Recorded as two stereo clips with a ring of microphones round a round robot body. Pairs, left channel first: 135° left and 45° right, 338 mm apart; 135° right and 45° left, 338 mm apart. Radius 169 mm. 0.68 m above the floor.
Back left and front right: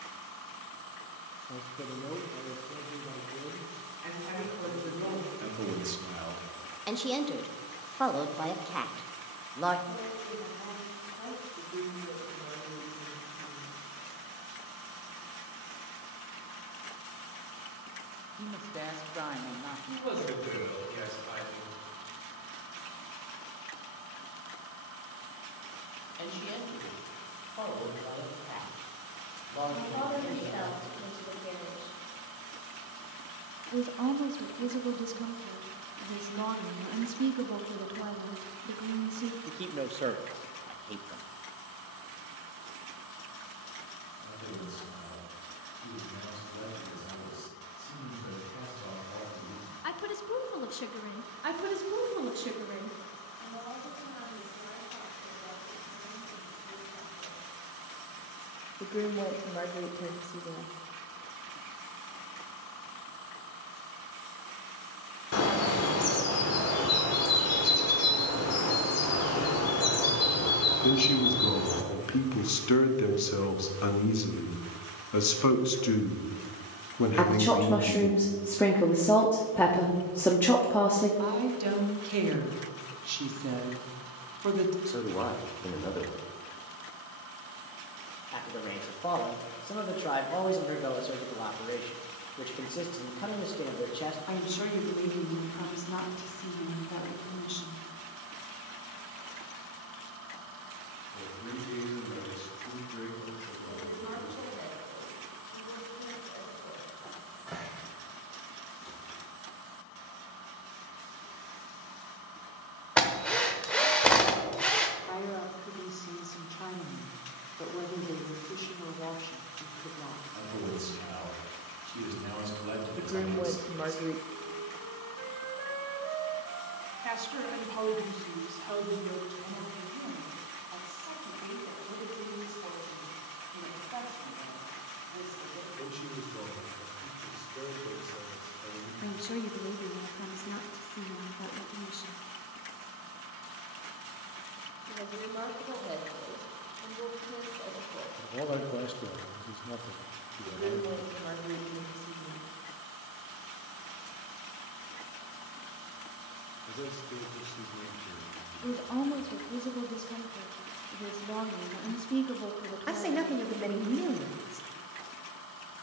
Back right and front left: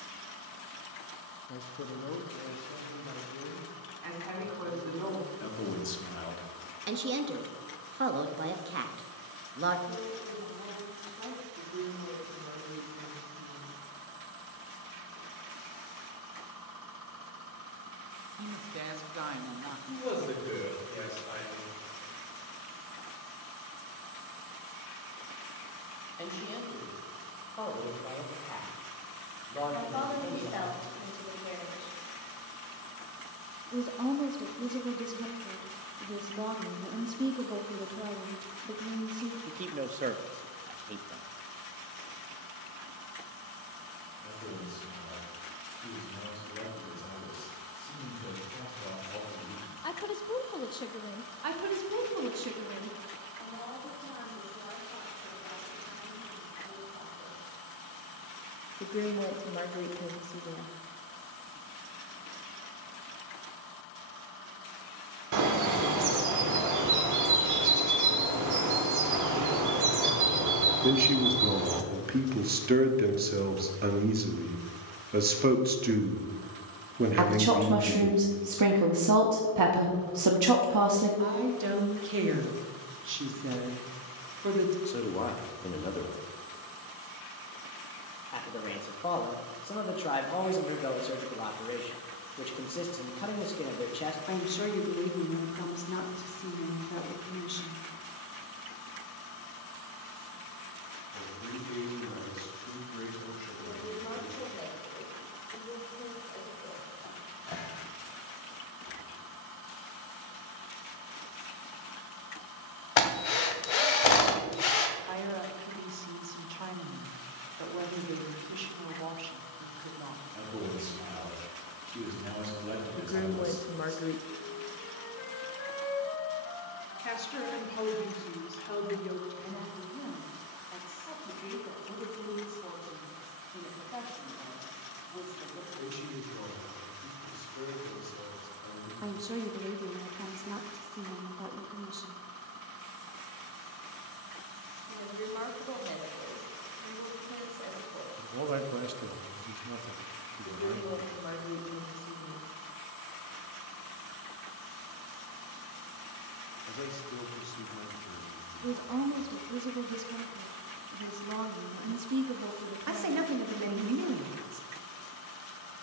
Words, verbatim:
Evelyn smiled. And she entered, followed by a cat. Lark. So, you know, how, how's the business scenario in, in... He must ask Dinah, not me. Who was the girl? He asked finally. And she entered, followed by a cat. Lark. My father misspelled into the carriage. With almost a physical discomfort, this longing unspeakable for the twilight, the green sea. You keep no servants. I hate them. Evelyn smiled. She was now selected as Alice, seeming to have cast off all belief. I put a spoonful of sugar in. I put a spoonful of sugar in. And all the time the dry chocolate about the time to eat real chocolate. The groom went to Marguerite turned to Suzanne. When she was gone, the people stirred themselves uneasily, as folks do when having chopped mushrooms, sprinkle with salt, pepper, some chopped parsley. I don't care, she said. For the so do I, in another way. After the rains have fallen, some of the tribe always undergo a surgical operation, which consists in cutting the skin of their chest. I am sure you believe me when I promise not to see them without your permission. For three days and nights, two great oceans. There is one full necklace, and was placed as a orchestra. Higher up could be seen some Chinamen, but whether they were fishing or washing, we could not. Evelyn smiled. She was now selected as Alice. Marguerite. Castor and Polydeuces held the yoke among the humans at such a gait that would have been misfortune in a professional man. When she was gone, the people stirred themselves uneasily. I am sure you believe me when I promise not to see men without your permission. She has remarkable head clothes and wore prints as a cloak. But all that glass tells is nothing to the what I... The went to Marguerite turned to Suzanne. As I still pursued my journey... With almost a physical discomfort, this longing unspeakable for the... I say nothing of the many millions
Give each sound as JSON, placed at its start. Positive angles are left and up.
{"t": 1.5, "sound": "a man speaking", "azimuth_deg": -170, "distance_m": 0.6}
{"t": 4.0, "sound": "a woman speaking", "azimuth_deg": 20, "distance_m": 4.5}
{"t": 5.4, "sound": "a man speaking", "azimuth_deg": -90, "distance_m": 1.3}
{"t": 6.9, "sound": "a woman speaking", "azimuth_deg": 45, "distance_m": 0.9}
{"t": 9.9, "sound": "a woman speaking", "azimuth_deg": 120, "distance_m": 4.5}
{"t": 11.6, "sound": "a woman speaking", "azimuth_deg": 10, "distance_m": 2.0}
{"t": 18.4, "sound": "a woman speaking", "azimuth_deg": 35, "distance_m": 0.9}
{"t": 19.9, "sound": "a man speaking", "azimuth_deg": -55, "distance_m": 3.0}
{"t": 26.2, "sound": "a woman speaking", "azimuth_deg": 145, "distance_m": 2.5}
{"t": 29.7, "sound": "a woman speaking", "azimuth_deg": -155, "distance_m": 3.0}
{"t": 33.7, "sound": "a woman speaking", "azimuth_deg": -30, "distance_m": 1.0}
{"t": 39.5, "sound": "a man speaking", "azimuth_deg": 5, "distance_m": 0.5}
{"t": 44.2, "sound": "a man speaking", "azimuth_deg": 165, "distance_m": 2.5}
{"t": 49.8, "sound": "a woman speaking", "azimuth_deg": 155, "distance_m": 0.6}
{"t": 51.4, "sound": "a woman speaking", "azimuth_deg": 10, "distance_m": 1.1}
{"t": 53.4, "sound": "a woman speaking", "azimuth_deg": 150, "distance_m": 3.5}
{"t": 58.8, "sound": "a woman speaking", "azimuth_deg": -160, "distance_m": 0.8}
{"t": 65.3, "sound": "a bird", "azimuth_deg": 85, "distance_m": 1.0}
{"t": 70.8, "sound": "a man speaking", "azimuth_deg": 105, "distance_m": 1.0}
{"t": 77.2, "sound": "a woman speaking", "azimuth_deg": 50, "distance_m": 1.0}
{"t": 81.2, "sound": "a woman speaking", "azimuth_deg": -5, "distance_m": 1.4}
{"t": 84.8, "sound": "a man speaking", "azimuth_deg": -160, "distance_m": 1.0}
{"t": 88.3, "sound": "a man speaking", "azimuth_deg": -175, "distance_m": 1.1}
{"t": 94.3, "sound": "a woman speaking", "azimuth_deg": 170, "distance_m": 1.6}
{"t": 101.1, "sound": "a man speaking", "azimuth_deg": -165, "distance_m": 3.0}
{"t": 103.6, "sound": "a woman speaking", "azimuth_deg": 150, "distance_m": 2.5}
{"t": 107.0, "sound": "a cupboard door", "azimuth_deg": -135, "distance_m": 1.6}
{"t": 113.0, "sound": "a drill", "azimuth_deg": -140, "distance_m": 1.2}
{"t": 115.1, "sound": "a woman speaking", "azimuth_deg": 55, "distance_m": 1.2}
{"t": 120.3, "sound": "a man speaking", "azimuth_deg": -20, "distance_m": 4.5}
{"t": 123.0, "sound": "a woman speaking", "azimuth_deg": -130, "distance_m": 0.7}
{"t": 124.3, "sound": "a flute", "azimuth_deg": -85, "distance_m": 1.3}
{"t": 127.0, "sound": "a woman speaking", "azimuth_deg": -75, "distance_m": 1.5}
{"t": 129.4, "sound": "a woman speaking", "azimuth_deg": -50, "distance_m": 3.0}
{"t": 135.8, "sound": "a man speaking", "azimuth_deg": -135, "distance_m": 2.0}
{"t": 139.0, "sound": "a woman speaking", "azimuth_deg": 115, "distance_m": 0.8}
{"t": 144.9, "sound": "a woman speaking", "azimuth_deg": 30, "distance_m": 1.4}
{"t": 148.2, "sound": "a man speaking", "azimuth_deg": 65, "distance_m": 0.8}
{"t": 150.4, "sound": "a woman speaking", "azimuth_deg": -95, "distance_m": 1.5}
{"t": 156.7, "sound": "a man speaking", "azimuth_deg": -170, "distance_m": 1.3}
{"t": 158.6, "sound": "a woman speaking", "azimuth_deg": 50, "distance_m": 1.0}
{"t": 162.9, "sound": "a woman speaking", "azimuth_deg": 45, "distance_m": 1.1}